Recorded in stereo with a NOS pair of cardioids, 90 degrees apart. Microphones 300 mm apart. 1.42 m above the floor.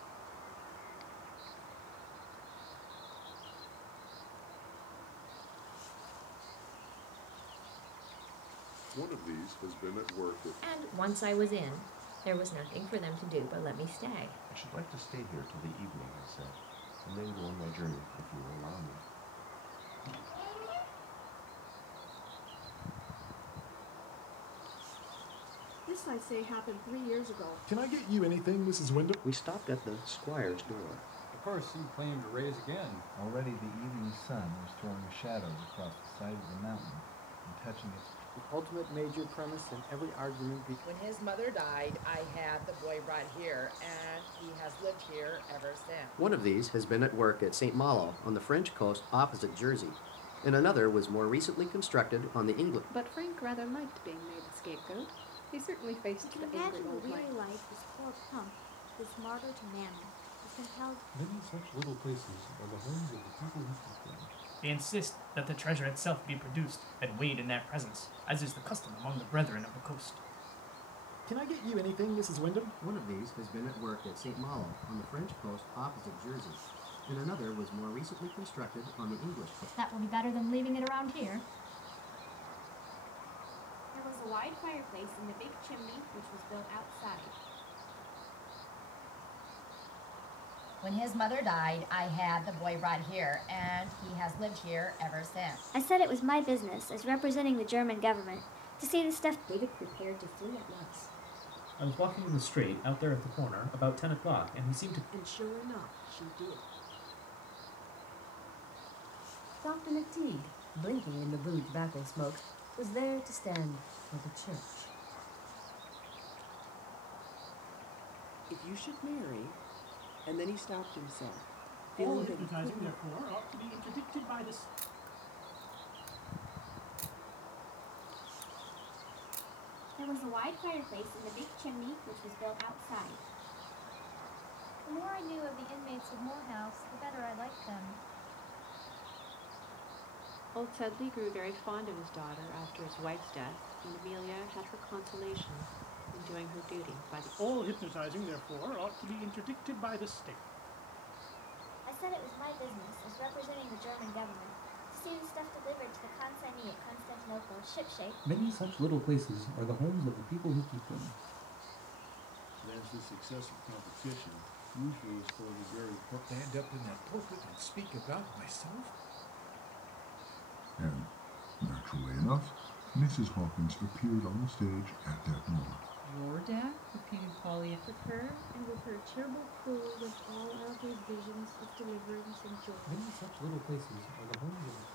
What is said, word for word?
One of these has been at work with... And once I was in, there was nothing for them to do but let me stay. I should like to stay here till the evening, I said, and then go on my journey, if you will allow me. This, I say, happened three years ago. Can I get you anything, Missus Wyndham? We stopped at the squire's door. The car seemed claimed to raise again. Already the evening sun was throwing shadows across the side of the mountain and touching its... The ultimate major premise in every argument... Be when his mother died, I had the boy brought here, and he has lived here ever since. One of these has been at work at Saint Malo on the French coast opposite Jersey, and another was more recently constructed on the English... But Frank rather liked being made the scapegoat. He certainly faced the angry old life. Really like this poor punk, this martyr to mammon, is compelled... Many such little places are the homes of the people who keep them. They insist that the treasure itself be produced and weighed in their presence, as is the custom among the brethren of the coast. Can I get you anything, Missus Wyndham? One of these has been at work at Saint Malo on the French coast opposite Jersey, and another was more recently constructed on the English coast. That will be better than leaving it around here. There was a wide fireplace in the big chimney, which was built outside. When his mother died, I had the boy brought here, and he has lived here ever since. I said it was my business, as representing the German government, to see the stuff. David prepared to flee at once. I was walking in the street, out there at the corner, about ten o'clock, and he seemed to... And sure enough, she did. Doctor McTeague, blinking in the blue tobacco smoke, was there to stand for the church. If you should marry... And then he stopped himself. All hypnotizing, therefore, ought to be interdicted by this. There was a wide fireplace in the big chimney, which was built outside. The more I knew of the inmates of Moor House, the better I liked them. Old Sedley grew very fond of his daughter after his wife's death, and Amelia had her consolation in doing her duty by the... All hypnotizing, therefore, ought to be interdicted by the state. I said it was my business, as representing the German government, to see the stuff delivered to the consignee at Constantinople, shipshape. Many such little places are the homes of the people who keep them. There's this excessive competition, usually is for the very... Stand up in that pulpit and speak about myself? And, naturally enough, Missus Hawkins appeared on the stage at that moment. Your dad? Repeated Polly. With her, and with her terrible crew, with all our great visions of deliverance and joy. Many such little places are the homes of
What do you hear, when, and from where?
8.9 s a man speaking: 30° left, 0.6 m
10.6 s a woman speaking: 40° right, 0.6 m
14.5 s a man speaking: 5° right, 0.9 m
20.0 s a squeak: 65° left, 0.8 m
25.9 s a woman speaking: 35° left, 0.6 m
27.7 s a man speaking: 60° left, 0.6 m
29.2 s a man speaking: 5° left, 0.6 m
31.3 s a man speaking: 10° right, 0.8 m
33.1 s a man speaking: 5° left, 0.9 m
38.4 s a man speaking: 5° right, 0.5 m
40.9 s a woman speaking: 30° right, 0.6 m
46.2 s a man speaking: 65° left, 0.6 m
52.9 s a woman speaking: 5° right, 0.5 m
56.2 s a woman speaking: 55° left, 0.6 m
61.1 s a man speaking: 20° left, 0.8 m
64.6 s a man speaking: straight ahead, 1.0 m
71.3 s a man speaking: 45° right, 0.5 m
72.8 s a man speaking: straight ahead, 1.1 m
79.8 s a woman speaking: straight ahead, 1.0 m
83.9 s a woman speaking: 20° left, 0.9 m
90.8 s a woman speaking: straight ahead, 1.0 m
95.7 s a woman speaking: straight ahead, 0.6 m
99.5 s a woman speaking: 10° right, 0.6 m
101.8 s a man speaking: 35° left, 0.7 m
105.1 s a woman speaking: 50° right, 0.5 m
109.6 s a woman speaking: 10° left, 0.8 m
118.5 s a woman speaking: 30° left, 0.5 m
122.0 s a man speaking: 15° right, 0.8 m
124.8 s a camera shutter: 30° right, 0.6 m
130.0 s a woman speaking: 15° right, 0.8 m
134.9 s a woman speaking: straight ahead, 1.0 m
140.6 s a woman speaking: 5° right, 0.6 m
147.4 s a man speaking: 5° right, 0.5 m
151.9 s a woman speaking: 10° left, 0.9 m
158.2 s a man speaking: 20° right, 0.7 m
162.6 s a man speaking: 40° left, 0.8 m
166.3 s a man speaking: 35° right, 0.6 m
170.8 s a man speaking: 5° left, 1.1 m
176.0 s a woman speaking: 35° right, 0.7 m
177.9 s a woman speaking: 35° right, 0.5 m
182.9 s a man speaking: 15° left, 0.9 m